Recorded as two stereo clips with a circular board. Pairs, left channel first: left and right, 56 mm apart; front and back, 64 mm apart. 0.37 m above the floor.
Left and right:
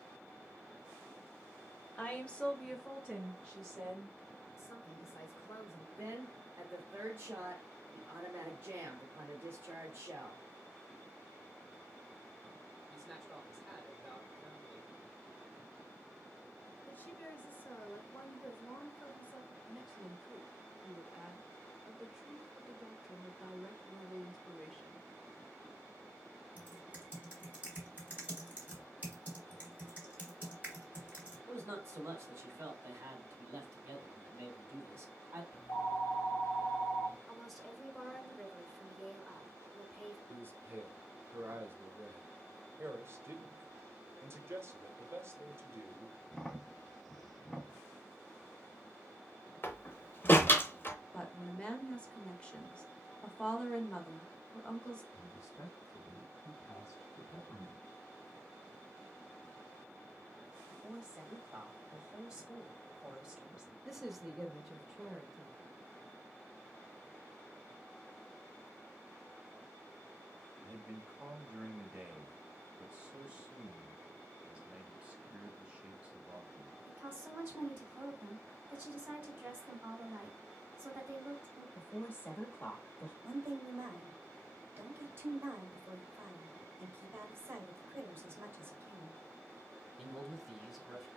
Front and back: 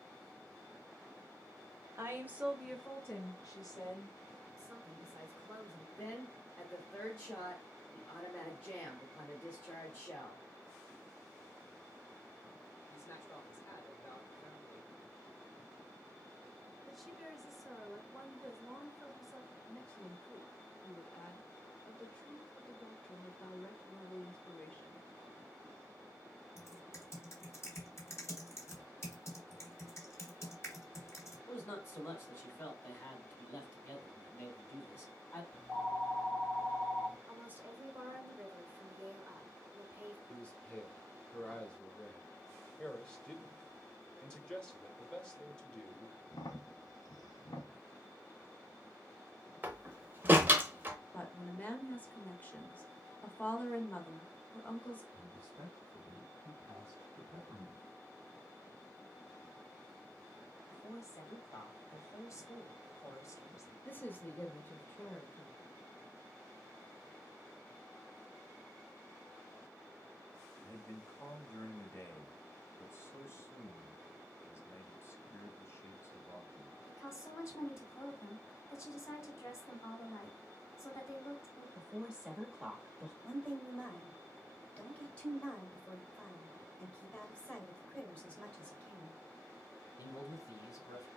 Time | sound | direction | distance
1.9 | a woman speaking | 145° left | 1.2 m
4.6 | a woman speaking | 120° left | 2.5 m
6.0 | a woman speaking | 65° right | 1.2 m
12.9 | a man speaking | 10° right | 1.6 m
16.9 | a woman speaking | 90° left | 1.1 m
19.6 | a woman speaking | 25° right | 0.8 m
26.6 | typing on a keyboard | 40° right | 2.5 m
31.5 | a man speaking | 55° right | 2 m
35.5 | a phone ringing | 105° left | 2.0 m
37.3 | a woman speaking | 175° left | 1.2 m
40.3 | a man speaking | 65° right | 1.1 m
42.8 | a man speaking | 75° right | 1.2 m
46.3 | a crack | straight ahead | 0.6 m
49.6 | a door slam | 125° left | 0.8 m
51.1 | a woman speaking | 30° left | 1.0 m
55.1 | a man speaking | 125° left | 2.5 m
60.7 | a woman speaking | 25° right | 2 m
63.9 | a man speaking | 15° right | 1.0 m
70.6 | a man speaking | 30° right | 1.2 m
76.8 | a woman speaking | 40° right | 2.5 m
81.8 | a woman speaking | 110° left | 1.3 m
83.2 | a woman speaking | 65° right | 1.8 m
90.0 | a man speaking | 10° right | 1.6 m